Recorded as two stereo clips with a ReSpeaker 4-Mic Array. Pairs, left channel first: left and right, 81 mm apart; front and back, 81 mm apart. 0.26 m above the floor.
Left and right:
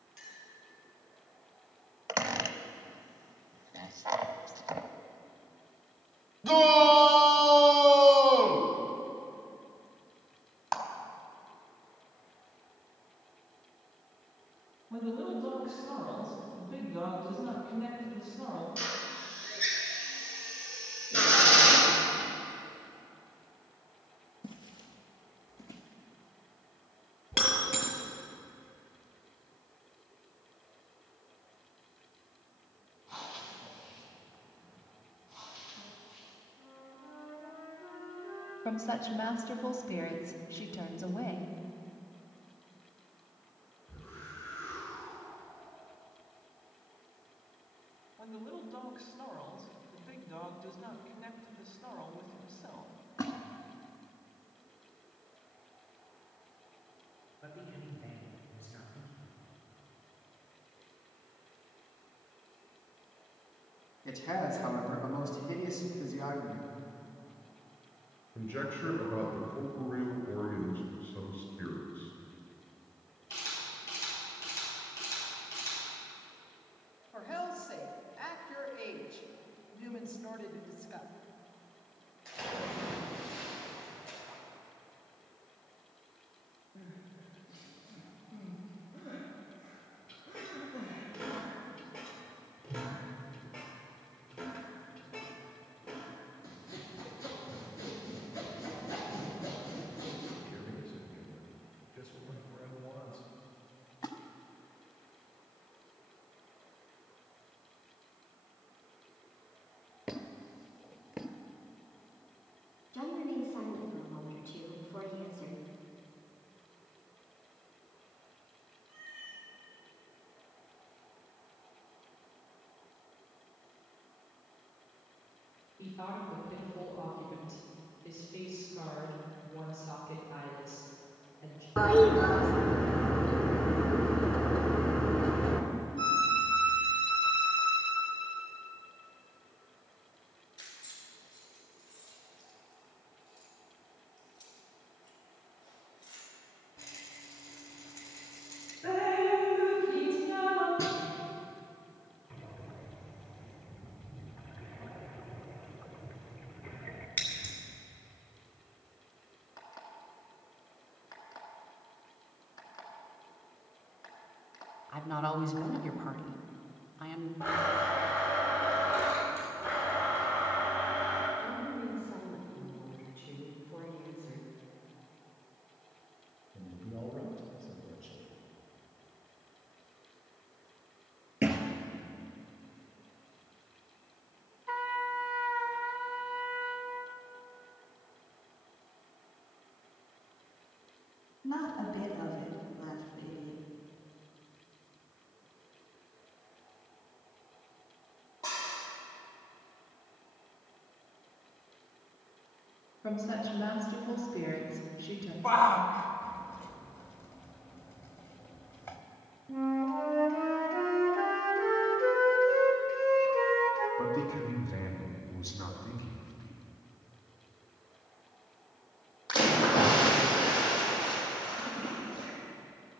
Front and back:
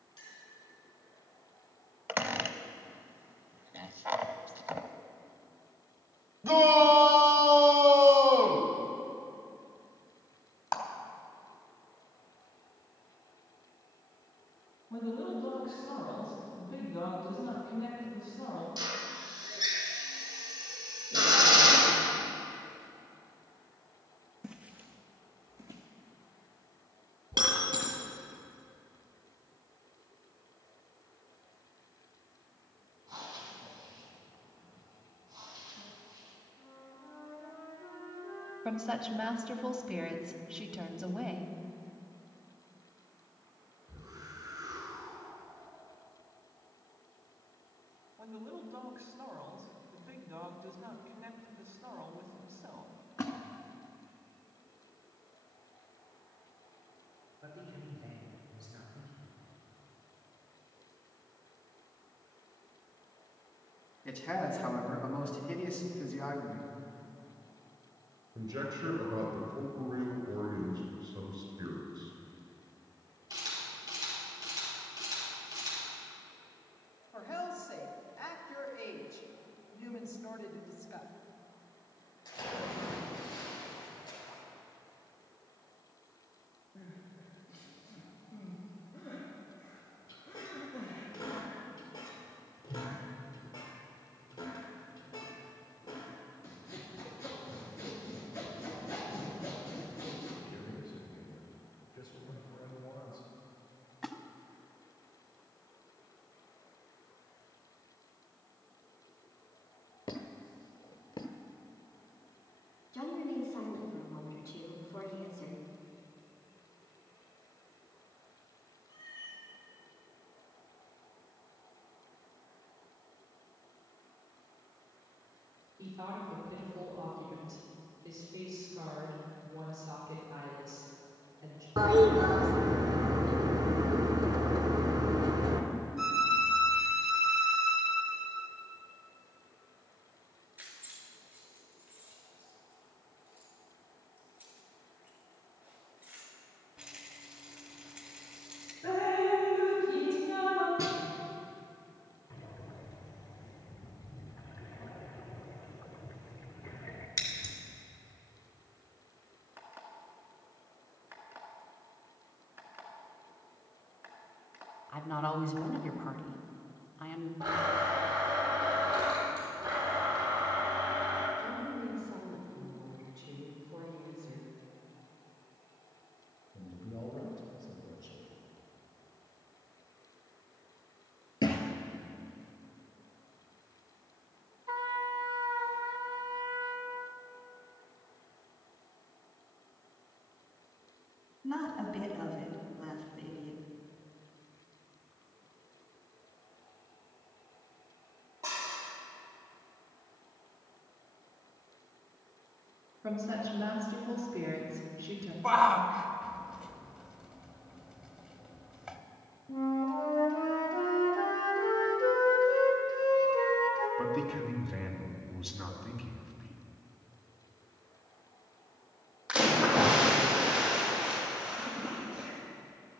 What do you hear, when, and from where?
0.2 s a clink: 5° right, 3.5 m
2.1 s a squeak: 125° right, 0.6 m
6.4 s a shout: straight behind, 1.3 m
10.7 s a clap: 10° left, 1.3 m
14.9 s a woman speaking: 5° right, 3 m
18.8 s a drill: 165° left, 2.5 m
24.4 s footsteps: 95° left, 1.0 m; by 25.8 s 145° left, 1.5 m
27.3 s breaking glass: straight behind, 2 m
33.1 s breathing: 170° left, 3 m
36.6 s a flute: 30° left, 4 m
38.6 s a woman speaking: 105° left, 1.1 m
43.9 s a whoosh: 150° left, 1.7 m
48.2 s a woman speaking: 155° left, 1.3 m
53.2 s a splash: 45° left, 1.2 m
57.4 s a man speaking: 150° left, 4.5 m
64.0 s a man speaking: 65° left, 2 m
68.3 s a man speaking: 160° left, 3 m
73.3 s a camera shutter: 145° left, 5.5 m
77.1 s a woman speaking: 20° left, 1.4 m
82.2 s a splash: 10° left, 5 m
86.8 s crying: 50° left, 3.5 m
90.1 s a squeak: 10° left, 2 m
96.4 s sawing: 45° left, 3.5 m
100.4 s a man speaking: 15° left, 4 m
104.0 s a splash: 85° left, 0.8 m
110.1 s a squeak: 5° right, 1.1 m
112.9 s a woman speaking: 35° left, 2.5 m
118.9 s a cat meowing: 20° left, 4 m
125.8 s a woman speaking: 140° left, 5.5 m
131.8 s a toilet flushing: 165° left, 1.2 m
136.0 s a violin: 95° left, 4 m
140.6 s keys jangling: 115° left, 3 m
146.8 s a rattle: 105° left, 1.8 m
148.8 s dripping: 25° left, 5.5 m
150.8 s a snare drum: 140° left, 2.0 m
152.3 s breathing: 15° left, 1.2 m
157.2 s scissors: 30° left, 1.8 m
159.6 s an alarm clock: 120° left, 1.6 m
164.9 s a woman speaking: 10° left, 1.1 m
167.4 s a blender: 150° left, 4 m
171.4 s a woman speaking: 155° left, 4.5 m
176.5 s a man speaking: 10° left, 4 m
181.4 s a thud: 20° right, 2 m
184.7 s a trumpet: 165° right, 0.5 m
191.4 s a woman speaking: 100° left, 1.8 m
198.4 s dishes clattering: 130° left, 5 m
203.0 s a woman speaking: 135° left, 2.5 m
205.4 s a shout: 110° left, 1.1 m
209.5 s a flute: 5° right, 2.0 m
214.0 s a man speaking: 95° left, 1.7 m
219.3 s a splash: 100° left, 3.5 m